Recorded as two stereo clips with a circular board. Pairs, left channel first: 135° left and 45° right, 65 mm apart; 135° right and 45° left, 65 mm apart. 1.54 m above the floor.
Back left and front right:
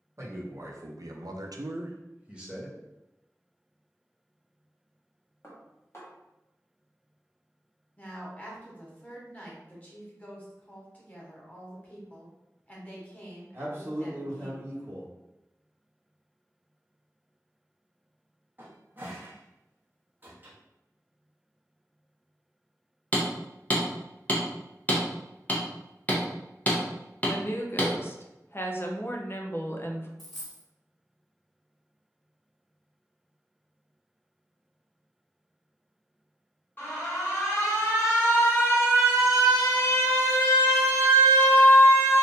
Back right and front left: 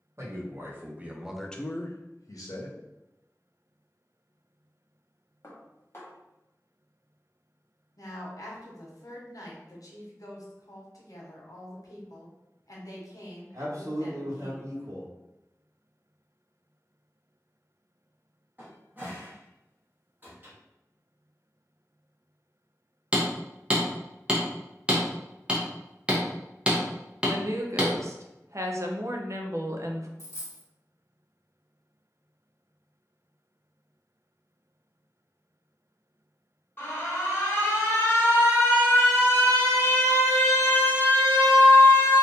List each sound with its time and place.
0.2 s a man speaking: straight ahead, 1.2 m; by 2.8 s 130° right, 1.0 m
5.4 s dishes clattering: straight behind, 1.1 m
8.0 s a woman speaking: 160° right, 1.1 m
13.5 s a man speaking: 10° left, 1.1 m
18.6 s a cupboard door: straight ahead, 1.0 m
23.1 s hammering: 100° left, 0.8 m
27.3 s a woman speaking: 85° left, 0.5 m
30.2 s a dropped coin: 140° right, 1.2 m
36.8 s an alarm: 175° right, 1.1 m